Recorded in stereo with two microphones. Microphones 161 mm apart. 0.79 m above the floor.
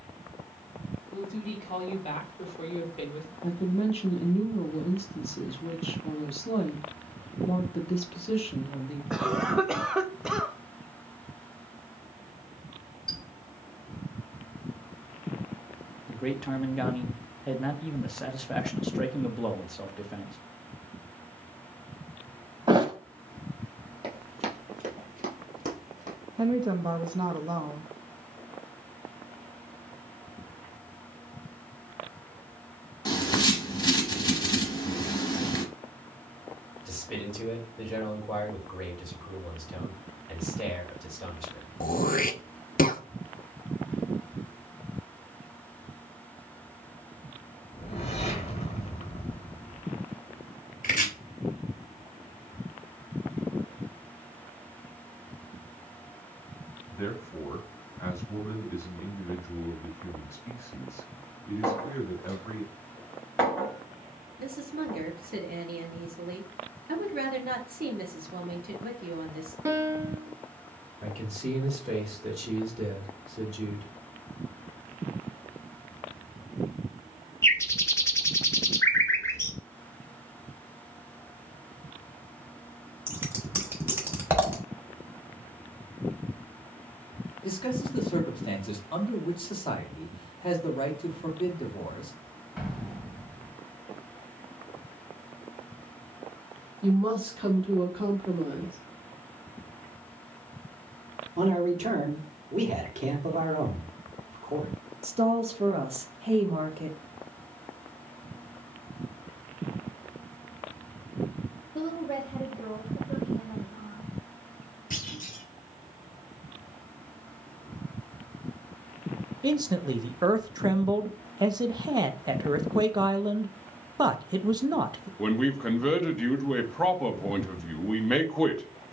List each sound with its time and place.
1.1 s a woman speaking: 45° left (ahead or behind), 2.5 m; by 3.3 s 35° left (ahead or behind), 1.1 m
3.4 s a woman speaking: 40° left (ahead or behind), 1.2 m
9.1 s a cough: 5° right (ahead or behind), 0.7 m
13.1 s a squeak: 75° left (ahead or behind), 0.9 m
16.1 s a man speaking: 5° left (ahead or behind), 1.0 m
22.7 s a thud: 30° right (ahead or behind), 0.7 m
24.0 s running footsteps: 30° right (ahead or behind), 1.6 m; by 26.2 s 55° right (ahead or behind), 2.0 m
26.4 s a woman speaking: 30° right (ahead or behind), 0.7 m
33.0 s a bird: 25° left (ahead or behind), 1.0 m
36.9 s a man speaking: 5° left (ahead or behind), 3 m
41.8 s throat clearing: 65° left (ahead or behind), 0.5 m
47.7 s a whoosh: 45° left (ahead or behind), 1.3 m
50.8 s chopping: 60° left (ahead or behind), 1.4 m
56.9 s a man speaking: 20° left (ahead or behind), 2.5 m
61.6 s a clink: 5° left (ahead or behind), 2.5 m
64.4 s a woman speaking: 70° right (ahead or behind), 1.5 m
69.7 s a piano: 15° right (ahead or behind), 0.6 m
71.0 s a man speaking: 45° right (ahead or behind), 1.7 m
77.4 s a bird: 15° left (ahead or behind), 0.7 m
83.1 s scissors: 15° right (ahead or behind), 1.2 m
87.4 s a man speaking: 35° left (ahead or behind), 1.5 m
92.6 s an explosion: centre (ahead or behind), 1.7 m
96.8 s a woman speaking: 35° right (ahead or behind), 1.5 m
101.4 s a man speaking: 50° right (ahead or behind), 1.6 m
105.0 s a woman speaking: 40° right (ahead or behind), 1.0 m
111.8 s a woman speaking: 30° left (ahead or behind), 1.6 m
114.9 s a clunk: 55° left (ahead or behind), 1.2 m
119.4 s a man speaking: 25° right (ahead or behind), 0.5 m
125.2 s a man speaking: 5° left (ahead or behind), 0.9 m